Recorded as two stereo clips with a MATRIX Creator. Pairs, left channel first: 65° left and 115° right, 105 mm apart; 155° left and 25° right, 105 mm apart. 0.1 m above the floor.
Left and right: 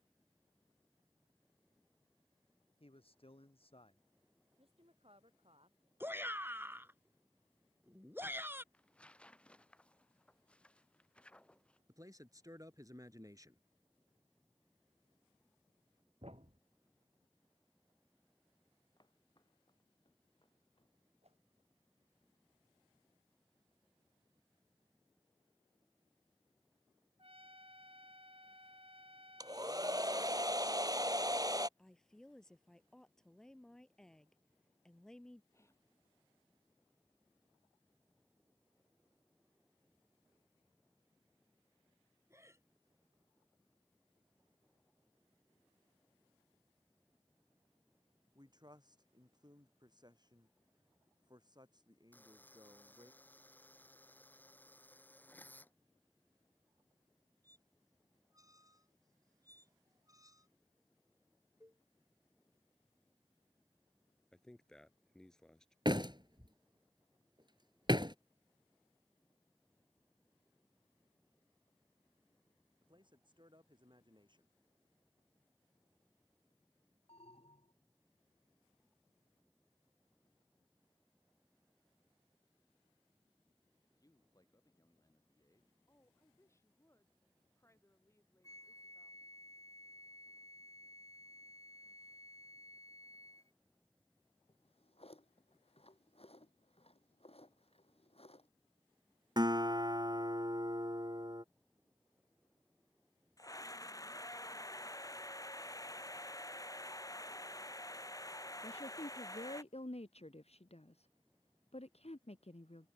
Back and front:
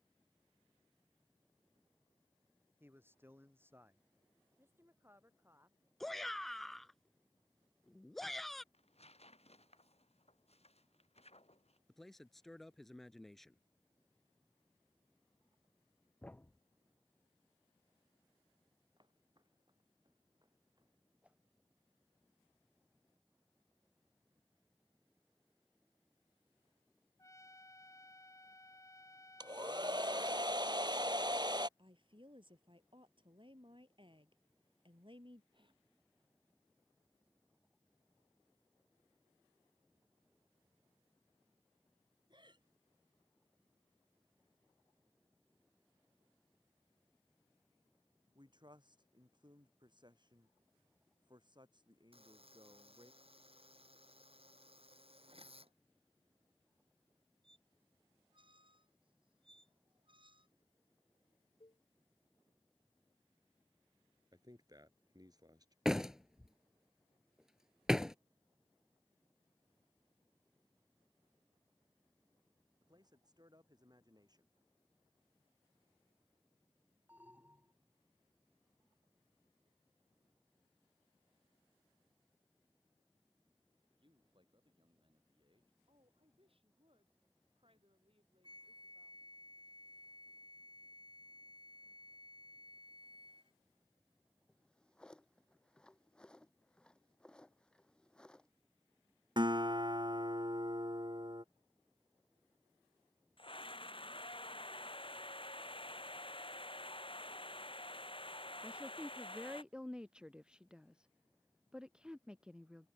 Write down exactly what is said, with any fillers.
He was still inside. Mister Micawber coughed. Booyah! Booyah! The place had stirred up his imagination. I feel as if I ought to lay my egg, and lay me... We trust in plumed procession, for such the angels go. Wait. I think that needs flashed. The place had stirred up his imagination. You like other young men of the age. Oh, I wish you would, cried the relieved Lady Isabel. I shall think her very ill-natured if she does. But it can't make any real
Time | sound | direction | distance
2.8 | a man speaking | 45° left | ?
4.6 | a woman speaking | 90° right | ?
6.0 | a shout | 120° right | ?
8.7 | tearing paper | 150° left | ?
11.9 | a man speaking | 120° right | ?
16.2 | a thud | 125° right | ?
19.0 | footsteps | 20° left | ?
21.2 | a whoosh | 100° right | ?
27.2 | a trumpet | 140° right | ?
29.4 | a hair dryer | 65° right | ?
31.8 | a woman speaking | 15° right | ?
35.5 | whispering | 10° left | ?
42.3 | breathing | 55° right | ?
48.4 | a man speaking | 65° right | ?
52.1 | a buzzer | 5° right | ?
57.4 | a squeak | 55° right | ?
61.6 | a cowbell | 170° right | ?
64.3 | a man speaking | 15° right | ?
65.8 | a door slam | 105° right | ?
72.8 | a man speaking | 70° right | ?
77.1 | an alarm | 50° left | ?
83.8 | a man speaking | 15° left | ?
85.9 | a woman speaking | 5° left | ?
88.4 | a flute | 15° left | ?
94.5 | a drawer | 75° left | ?
99.4 | a guitar | 65° right | ?
103.4 | a scream | 125° left | ?
108.6 | a woman speaking | 60° left | ?